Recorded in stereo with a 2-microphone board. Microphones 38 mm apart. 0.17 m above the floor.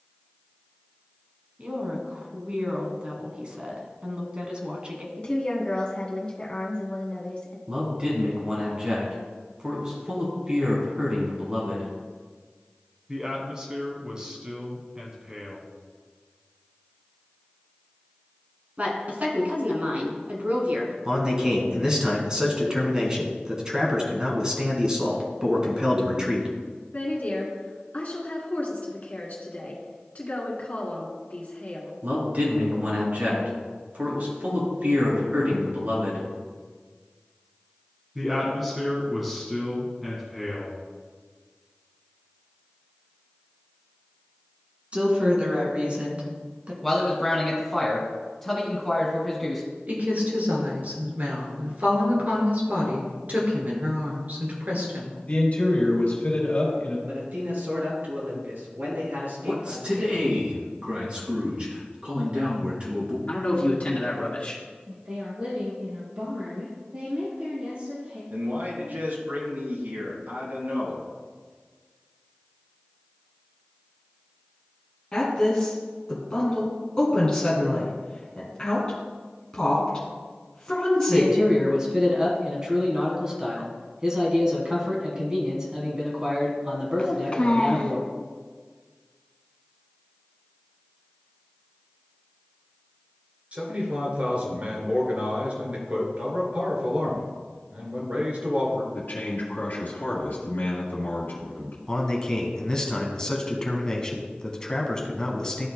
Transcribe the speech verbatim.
"You're a queer old devil," he said, and looked at his watch again. The two young girls had linked their arms in one another's. Love did make one abject, for it was full of fear of hurting the beloved. The atmosphere was still and pale. "But a second cousin of mine, a drove-year." On they came, and this time with such determination that the trappers could not withstand the assault, but were compelled to retreat. "Fanny dear, I shall have horses to the carriage to-day, to go and call on these Hale." Love did make one abject, for it was full of fear of hurting the beloved. The atmosphere was still and pale. Still further I reasoned. While it was browning at the fire, Tubby inquired for his goose. She kissed his eyes and mouth, and falling upon his body, took him in her arms and pressed him. The interior was fitted up in a... But Athena soared up to Olympus when they had escaped. "What's today?" cried Scrooge, calling downward to a boy. "I don't know if you attend to that rubbish." "If they are living in a barn, they make their nests of hay." "Then why did you bring me here? I don't know." At this, the bundle opened suddenly, and out popped Phronsie. The interior was fitted up in a truly nautical style, his ideas of comfort and convenience having been acquired on the berth deck of a man of war. Seventy-five thousand men organized and equipped are a powerful army, and when raised to offer, the change crushes hardest the man at the margin. On they came, and this time with such determination that the trappers could not withstand.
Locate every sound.
1.6 s a woman speaking: 30° right (ahead or behind), 1.3 m
5.2 s a woman speaking: 30° left (ahead or behind), 1.5 m
7.7 s a man speaking: 25° right (ahead or behind), 1.4 m
13.1 s a man speaking: 20° right (ahead or behind), 1.3 m
18.8 s a woman speaking: 45° right (ahead or behind), 1.5 m
21.1 s a man speaking: 20° right (ahead or behind), 1.6 m
26.9 s a woman speaking: 45° left (ahead or behind), 1.9 m
32.0 s a man speaking: 50° right (ahead or behind), 2.5 m
38.1 s a man speaking: 5° right (ahead or behind), 1.4 m
44.9 s a woman speaking: 35° right (ahead or behind), 1.9 m
46.8 s a man speaking: 5° left (ahead or behind), 1.2 m
49.9 s a woman speaking: 45° right (ahead or behind), 2.5 m
55.3 s a man speaking: 40° left (ahead or behind), 3 m
57.1 s a man speaking: 60° right (ahead or behind), 3 m
59.4 s a man speaking: 35° right (ahead or behind), 2.5 m
63.3 s a man speaking: 35° left (ahead or behind), 2.5 m
64.9 s a woman speaking: 55° right (ahead or behind), 3 m
68.3 s a man speaking: 60° right (ahead or behind), 2.5 m
75.1 s a woman speaking: 20° left (ahead or behind), 1.5 m
81.1 s a man speaking: 20° right (ahead or behind), 1.5 m
87.0 s a child speaking: 30° left (ahead or behind), 1.0 m
93.5 s a man speaking: 35° right (ahead or behind), 2 m
98.9 s a man speaking: 50° left (ahead or behind), 2 m
101.9 s a man speaking: 20° left (ahead or behind), 1.0 m